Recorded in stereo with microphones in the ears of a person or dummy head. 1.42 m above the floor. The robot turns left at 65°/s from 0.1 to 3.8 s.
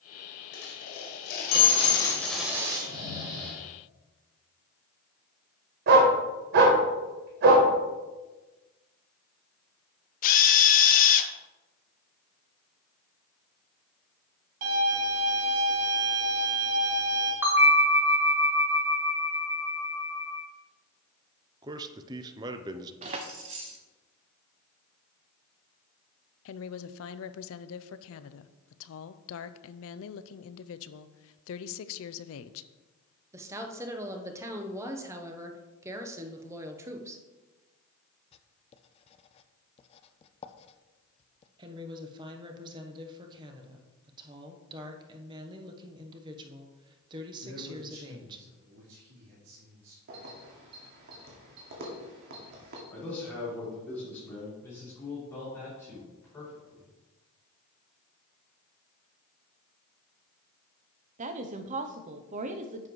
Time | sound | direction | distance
0.5 | a dropped coin | 120° left | 2 m
2.7 | snoring | 140° right | 2.5 m
5.9 | a dog barking | 60° right (ahead or behind) | 1.9 m
10.2 | a drill | 45° left (ahead or behind) | 0.8 m
14.6 | a violin | 55° right (ahead or behind) | 2.5 m
17.4 | a bell | 15° right (ahead or behind) | 1.6 m
21.6 | a man speaking | 20° right (ahead or behind) | 0.6 m
23.0 | keys jangling | 25° right (ahead or behind) | 0.6 m
26.4 | a woman speaking | 70° left (ahead or behind) | 0.5 m
33.3 | a woman speaking | 15° right (ahead or behind) | 1.0 m
38.3 | writing | 30° left (ahead or behind) | 0.5 m
41.6 | a woman speaking | 25° right (ahead or behind) | 1.1 m
47.4 | a man speaking | 85° right | 3.5 m
50.1 | keys jangling | 60° right (ahead or behind) | 2.0 m
52.9 | a man speaking | 5° left (ahead or behind) | 4.5 m
54.6 | a man speaking | 10° left (ahead or behind) | 3 m
61.2 | a woman speaking | 40° right (ahead or behind) | 0.7 m